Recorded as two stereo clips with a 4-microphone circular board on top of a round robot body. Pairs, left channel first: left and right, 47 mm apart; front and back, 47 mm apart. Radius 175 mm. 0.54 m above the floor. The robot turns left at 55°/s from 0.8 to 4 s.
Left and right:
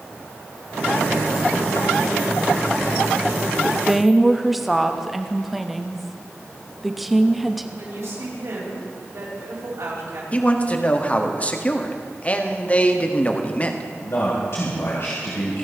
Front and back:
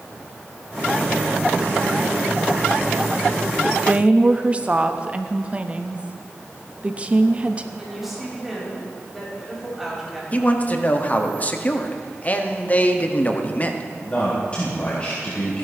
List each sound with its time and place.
3.6 s a woman speaking: 155° right, 1.3 m; by 7.7 s 175° right, 1.3 m
7.8 s a woman speaking: 95° right, 5 m
10.3 s a man speaking: 40° left, 1.7 m
14.0 s a man speaking: 65° left, 4 m